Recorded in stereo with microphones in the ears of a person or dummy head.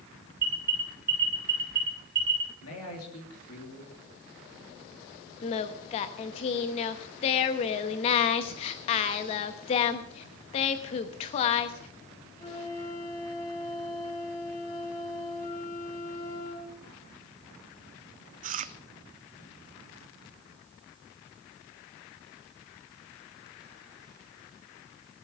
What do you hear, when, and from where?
0.4 s an alarm: 15° right (ahead or behind), 5 m
2.6 s a man speaking: 85° left, 3.5 m
5.4 s singing: 35° left (ahead or behind), 1.0 m
12.4 s a flute: 35° left (ahead or behind), 5.5 m
18.4 s chewing: 40° right (ahead or behind), 0.5 m